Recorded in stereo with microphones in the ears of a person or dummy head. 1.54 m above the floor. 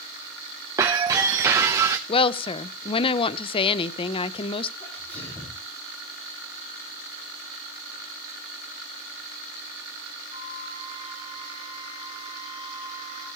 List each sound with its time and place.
0.8 s breaking glass: 10° right (ahead or behind), 0.7 m
2.1 s a woman speaking: 35° left (ahead or behind), 0.8 m
4.8 s a sneeze: 30° left (ahead or behind), 4.5 m
10.3 s a flute: 55° left (ahead or behind), 7 m